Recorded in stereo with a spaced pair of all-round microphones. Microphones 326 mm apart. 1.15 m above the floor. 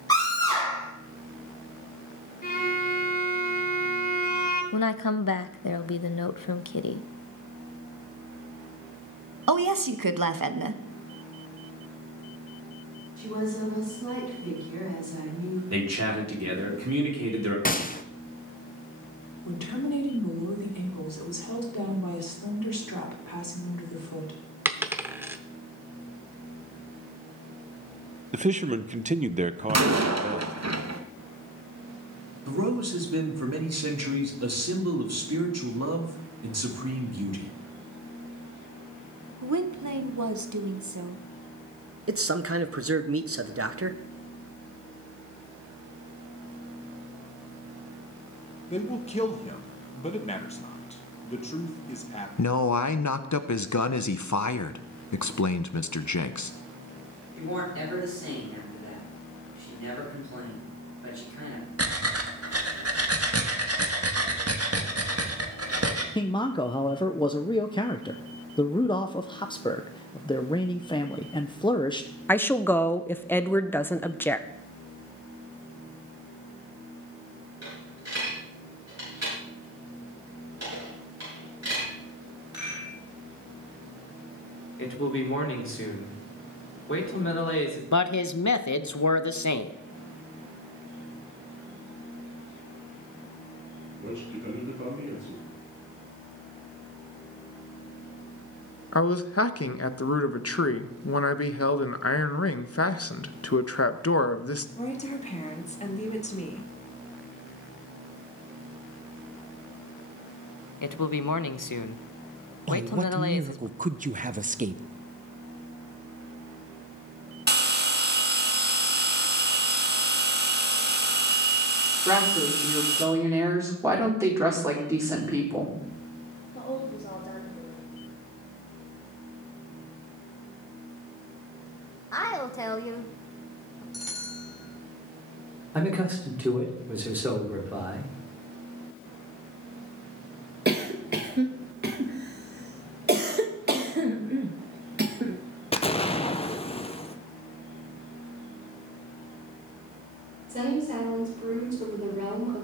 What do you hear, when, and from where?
0.1 s a scream: 10° left (ahead or behind), 5.5 m
2.4 s a violin: 25° left (ahead or behind), 1.6 m
4.7 s a woman speaking: 75° left (ahead or behind), 0.6 m
9.5 s a woman speaking: 80° right, 0.9 m
13.2 s a woman speaking: 45° right (ahead or behind), 9 m
15.7 s a man speaking: 50° right (ahead or behind), 3.5 m
17.6 s a gunshot: 25° left (ahead or behind), 0.7 m
19.4 s a woman speaking: 85° left, 3 m
24.6 s a dropped coin: 5° right (ahead or behind), 0.8 m
28.3 s a man speaking: 20° right (ahead or behind), 0.6 m
29.7 s a door slam: 55° right (ahead or behind), 0.9 m
32.5 s a man speaking: 50° right (ahead or behind), 2 m
39.4 s a woman speaking: 60° right (ahead or behind), 1.1 m
42.1 s a man speaking: 45° right (ahead or behind), 0.8 m
48.7 s a man speaking: 20° left (ahead or behind), 1.4 m
52.4 s a man speaking: 60° left (ahead or behind), 0.6 m
57.4 s a man speaking: 45° right (ahead or behind), 9 m
61.8 s breathing: 45° right (ahead or behind), 1.3 m
66.2 s a man speaking: 15° left (ahead or behind), 0.6 m
72.3 s a woman speaking: 5° left (ahead or behind), 0.6 m
77.6 s a dropped coin: 50° right (ahead or behind), 8 m
82.5 s a rattle: 65° right (ahead or behind), 7 m
84.8 s a man speaking: 40° left (ahead or behind), 3 m
87.9 s a man speaking: 60° left (ahead or behind), 0.7 m
94.0 s a man speaking: 40° right (ahead or behind), 8.5 m
98.9 s a man speaking: 45° left (ahead or behind), 0.7 m
104.8 s a woman speaking: 20° left (ahead or behind), 1.7 m
110.8 s a man speaking: 70° left (ahead or behind), 0.7 m
112.7 s a man speaking: 25° right (ahead or behind), 0.5 m
117.5 s a bell: 30° right (ahead or behind), 1.2 m
122.0 s a woman speaking: 10° right (ahead or behind), 3.5 m
126.5 s a woman speaking: 30° left (ahead or behind), 2.5 m
132.1 s a woman speaking: 10° left (ahead or behind), 1.2 m
133.9 s a bell: centre (ahead or behind), 2.5 m
135.7 s a man speaking: 5° right (ahead or behind), 3 m
140.7 s a cough: 30° right (ahead or behind), 1.0 m
145.7 s an explosion: 20° left (ahead or behind), 0.6 m
150.5 s a woman speaking: 25° right (ahead or behind), 5 m